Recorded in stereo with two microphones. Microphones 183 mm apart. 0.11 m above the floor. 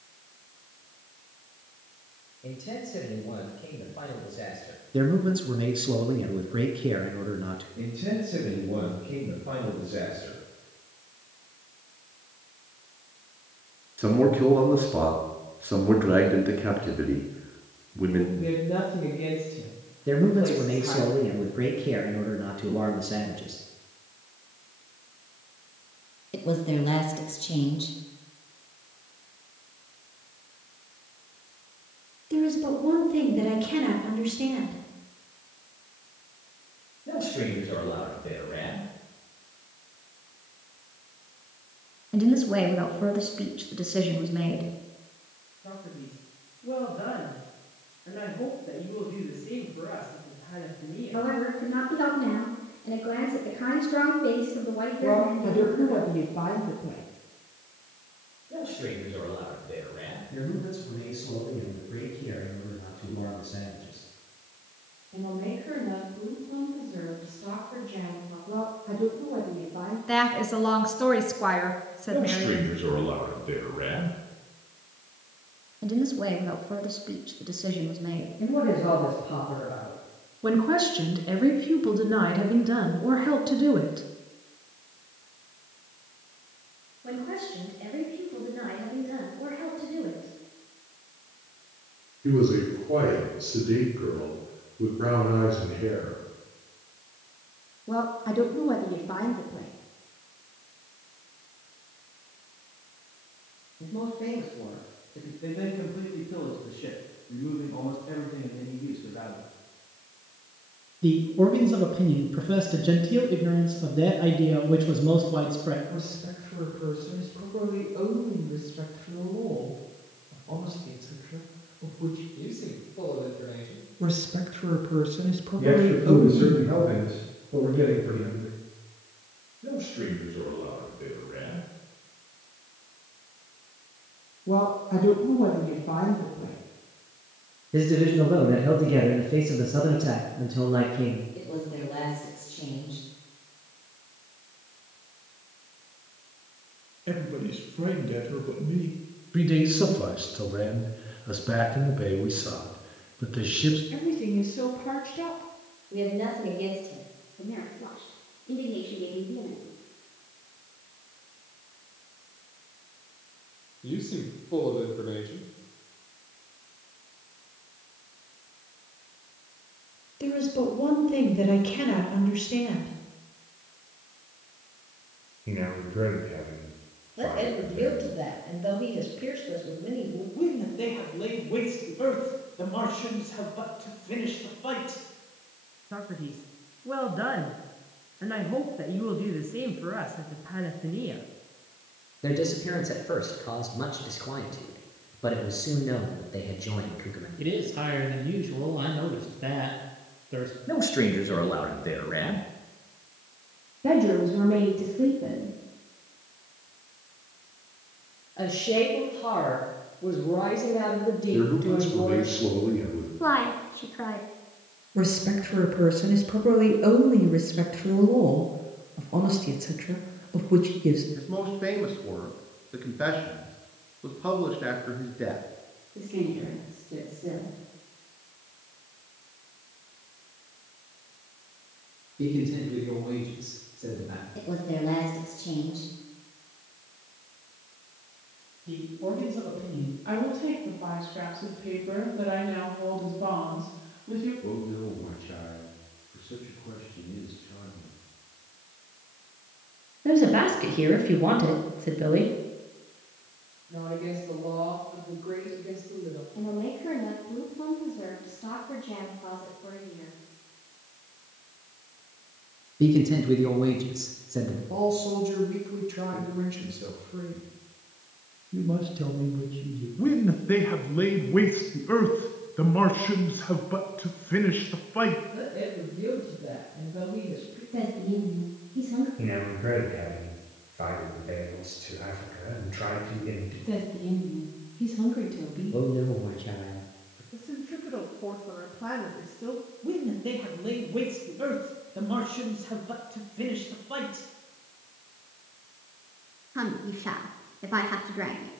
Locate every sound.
2.4 s a man speaking: 45° left (ahead or behind), 5 m
4.9 s a man speaking: 30° right (ahead or behind), 1.2 m
7.8 s a man speaking: 70° right (ahead or behind), 5.5 m
14.0 s a man speaking: 10° right (ahead or behind), 1.9 m
18.4 s a woman speaking: 35° left (ahead or behind), 2 m
20.1 s a man speaking: 20° right (ahead or behind), 1.5 m
26.3 s a woman speaking: 35° left (ahead or behind), 1.5 m
32.3 s a woman speaking: 50° right (ahead or behind), 3 m
37.1 s a man speaking: 50° left (ahead or behind), 4 m
42.1 s a woman speaking: 5° right (ahead or behind), 1.5 m
45.6 s a man speaking: 55° left (ahead or behind), 5 m
51.1 s a woman speaking: 70° left (ahead or behind), 4 m
55.0 s a woman speaking: 50° left (ahead or behind), 2 m
58.5 s a man speaking: 40° right (ahead or behind), 4 m
60.3 s a man speaking: 75° left (ahead or behind), 6 m
65.1 s a woman speaking: 75° right (ahead or behind), 6.5 m
68.5 s a woman speaking: 70° right (ahead or behind), 5 m
70.1 s a woman speaking: centre (ahead or behind), 1.0 m
72.1 s a man speaking: 35° right (ahead or behind), 1.9 m
75.8 s a woman speaking: 25° right (ahead or behind), 1.1 m
78.4 s a man speaking: 65° left (ahead or behind), 4.5 m
80.4 s a woman speaking: 25° right (ahead or behind), 1.2 m
87.0 s a woman speaking: 75° right (ahead or behind), 7 m
92.2 s a man speaking: 75° right (ahead or behind), 5.5 m
97.9 s a woman speaking: 25° left (ahead or behind), 1.7 m
103.8 s a man speaking: 60° left (ahead or behind), 4 m
105.4 s a man speaking: 70° left (ahead or behind), 4.5 m
111.0 s a man speaking: 25° right (ahead or behind), 1.5 m
115.9 s a woman speaking: 60° right (ahead or behind), 4.5 m
122.3 s a man speaking: 55° left (ahead or behind), 4.5 m
124.0 s a woman speaking: 40° right (ahead or behind), 1.3 m
125.6 s a man speaking: 65° right (ahead or behind), 5 m
129.6 s a man speaking: 75° right (ahead or behind), 6.5 m
134.5 s a woman speaking: 65° left (ahead or behind), 5.5 m
137.7 s a man speaking: 20° right (ahead or behind), 1.6 m
141.3 s a woman speaking: 35° left (ahead or behind), 4 m
147.1 s a man speaking: 35° right (ahead or behind), 2 m
149.3 s a man speaking: 5° right (ahead or behind), 1.8 m
153.9 s a woman speaking: 50° left (ahead or behind), 1.7 m
155.9 s a woman speaking: 60° right (ahead or behind), 3.5 m
157.4 s a woman speaking: 75° left (ahead or behind), 5 m
163.8 s a man speaking: 25° left (ahead or behind), 2.5 m
170.2 s a woman speaking: 45° left (ahead or behind), 2 m
175.5 s a man speaking: 35° right (ahead or behind), 2.5 m
177.2 s a woman speaking: 45° right (ahead or behind), 3 m
180.3 s a man speaking: 35° left (ahead or behind), 4 m
185.9 s a man speaking: 15° right (ahead or behind), 1.2 m
192.2 s a man speaking: 20° left (ahead or behind), 2 m
197.4 s a man speaking: 60° right (ahead or behind), 2.5 m
200.7 s a man speaking: 15° left (ahead or behind), 1.3 m
203.8 s a woman speaking: 35° right (ahead or behind), 2.5 m
208.4 s a woman speaking: 25° left (ahead or behind), 3 m
211.3 s a man speaking: 5° right (ahead or behind), 3 m
213.2 s a woman speaking: 15° left (ahead or behind), 1.1 m
214.9 s a woman speaking: 55° right (ahead or behind), 1.9 m
221.2 s a man speaking: 5° right (ahead or behind), 1.8 m
225.9 s a woman speaking: 55° right (ahead or behind), 3.5 m
232.2 s a man speaking: 65° right (ahead or behind), 5.5 m
234.3 s a woman speaking: 60° left (ahead or behind), 3.5 m
238.7 s a man speaking: 40° right (ahead or behind), 4 m
240.1 s a woman speaking: 70° right (ahead or behind), 4.5 m
244.4 s a man speaking: 70° left (ahead or behind), 4 m
250.1 s a woman speaking: 45° right (ahead or behind), 1.9 m
253.7 s a woman speaking: 75° right (ahead or behind), 6 m
256.4 s a woman speaking: 35° left (ahead or behind), 4 m
262.8 s a man speaking: 20° right (ahead or behind), 1.8 m
264.7 s a man speaking: 65° right (ahead or behind), 2.5 m
268.5 s a man speaking: 25° right (ahead or behind), 1.6 m
270.0 s a man speaking: 10° left (ahead or behind), 1.1 m
275.3 s a woman speaking: 60° right (ahead or behind), 4 m
277.7 s a woman speaking: 75° right (ahead or behind), 6.5 m
279.2 s a man speaking: 60° right (ahead or behind), 5.5 m
283.6 s a woman speaking: 5° left (ahead or behind), 3 m
285.7 s a man speaking: 30° left (ahead or behind), 2.5 m
287.3 s a woman speaking: 5° left (ahead or behind), 2 m
289.8 s a man speaking: 30° right (ahead or behind), 2.5 m
296.6 s a woman speaking: 15° right (ahead or behind), 1.3 m